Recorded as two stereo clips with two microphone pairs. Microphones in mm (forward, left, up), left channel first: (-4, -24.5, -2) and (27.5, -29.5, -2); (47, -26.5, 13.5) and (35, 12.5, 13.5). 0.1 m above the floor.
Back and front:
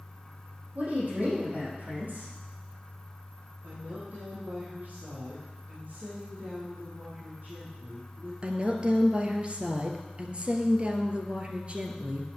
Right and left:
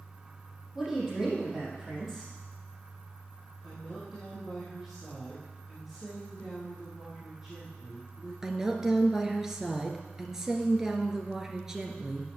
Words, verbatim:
What are you dreaming about, Prince? I knelt down by her side and setting down the water gently. I knelt down by her side and setting down the water gently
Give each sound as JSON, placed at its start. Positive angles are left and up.
{"t": 0.8, "sound": "a woman speaking", "azimuth_deg": 25, "distance_m": 4.5}
{"t": 3.6, "sound": "a woman speaking", "azimuth_deg": 20, "distance_m": 4.0}
{"t": 8.4, "sound": "a woman speaking", "azimuth_deg": 30, "distance_m": 1.6}